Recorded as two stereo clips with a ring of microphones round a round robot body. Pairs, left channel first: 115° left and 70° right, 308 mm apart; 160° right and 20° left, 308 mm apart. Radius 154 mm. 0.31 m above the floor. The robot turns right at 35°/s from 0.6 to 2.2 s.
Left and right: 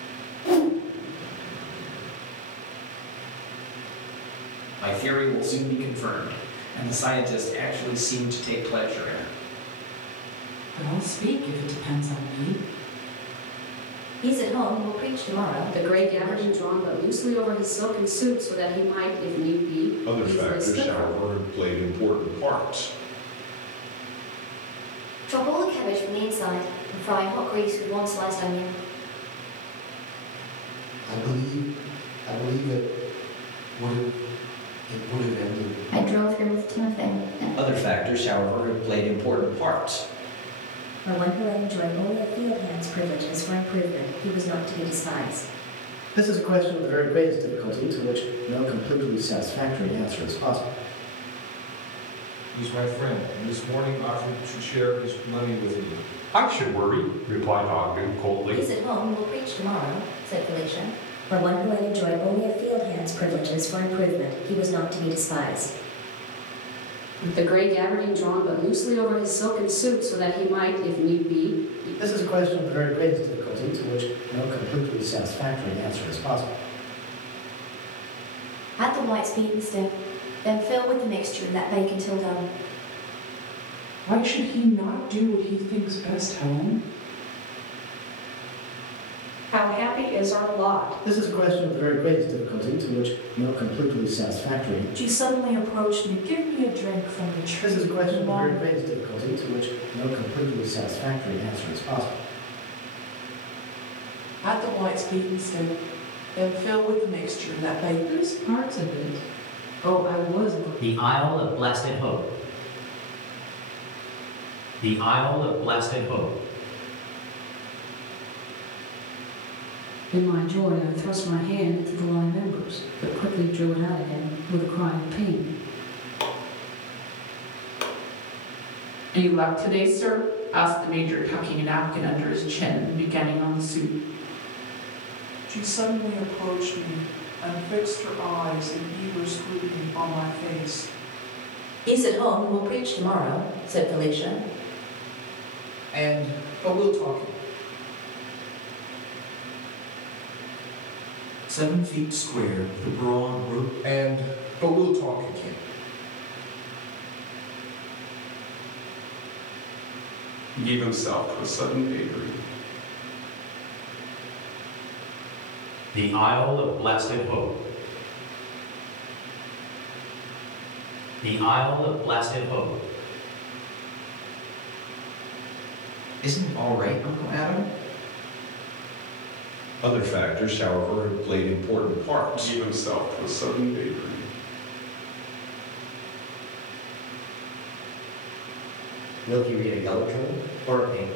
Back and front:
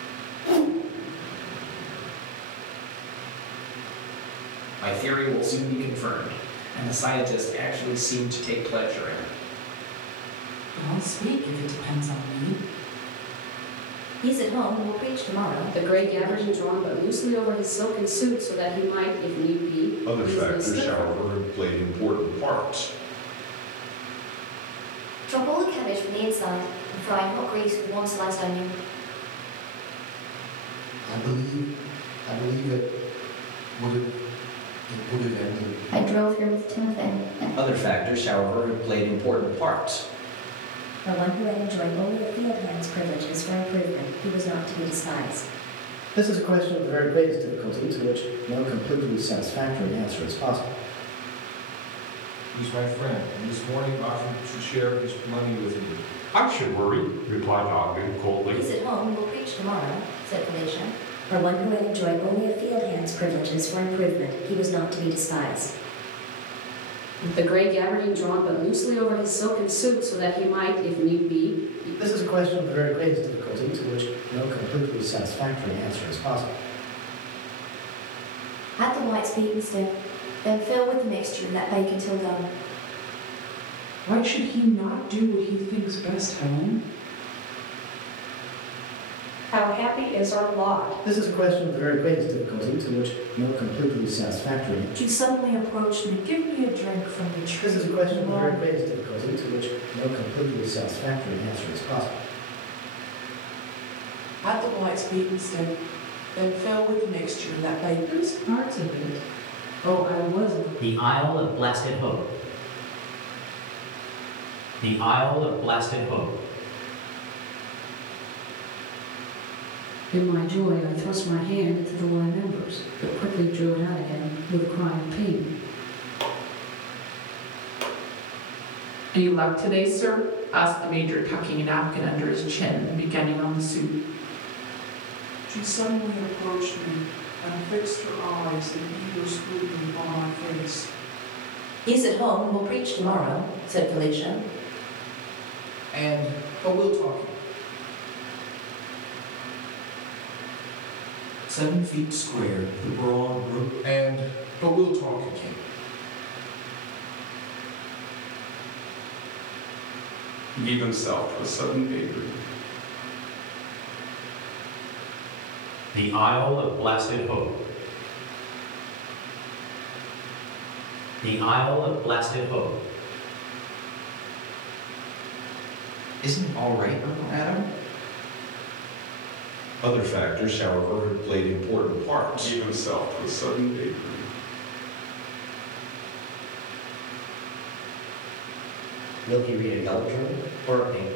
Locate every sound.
0.5 s a whoosh: 165° left, 0.7 m
4.8 s a man speaking: 95° left, 1.7 m
10.8 s a woman speaking: 20° left, 2.0 m
14.2 s a woman speaking: 165° right, 1.2 m
15.6 s a woman speaking: 100° right, 1.0 m
20.1 s a man speaking: 140° left, 0.9 m
25.3 s a woman speaking: 45° left, 1.2 m
31.1 s a man speaking: 10° right, 1.3 m
35.9 s a woman speaking: 75° left, 1.6 m
37.6 s a man speaking: 35° right, 0.9 m
41.0 s a woman speaking: 80° left, 1.5 m
46.2 s a man speaking: 90° left, 1.2 m
52.5 s a man speaking: 35° right, 1.1 m
56.3 s a man speaking: 140° right, 1.2 m
58.5 s a woman speaking: 5° left, 1.8 m
61.3 s a woman speaking: 60° left, 1.1 m
67.2 s a woman speaking: 160° left, 1.0 m
72.0 s a man speaking: 35° left, 1.8 m
78.8 s a woman speaking: 20° right, 1.1 m
84.1 s a woman speaking: 25° right, 1.1 m
89.5 s a woman speaking: 90° right, 1.5 m
91.0 s a man speaking: 165° left, 0.9 m
95.0 s a woman speaking: 5° left, 1.7 m
96.2 s a woman speaking: 140° right, 1.4 m
97.6 s a man speaking: 135° right, 1.5 m
104.4 s a woman speaking: 60° left, 1.5 m
108.1 s a woman speaking: straight behind, 1.1 m
110.8 s a man speaking: 160° right, 1.2 m
114.8 s a man speaking: 50° left, 1.9 m
120.1 s a woman speaking: 160° right, 1.4 m
126.2 s chopping: 90° left, 0.6 m
129.1 s a woman speaking: 50° left, 1.8 m
135.5 s a woman speaking: 115° right, 1.5 m
141.9 s a woman speaking: 30° left, 1.2 m
145.9 s a man speaking: 25° right, 1.5 m
151.5 s a man speaking: 40° right, 1.8 m
153.8 s a man speaking: 145° right, 1.0 m
160.6 s a man speaking: 15° right, 1.7 m
165.9 s a man speaking: 50° right, 1.5 m
171.2 s a man speaking: 50° left, 1.8 m
176.2 s a man speaking: 40° right, 1.4 m
179.8 s a man speaking: 65° left, 0.9 m
182.3 s a man speaking: 125° right, 1.0 m
189.3 s a man speaking: 160° left, 0.9 m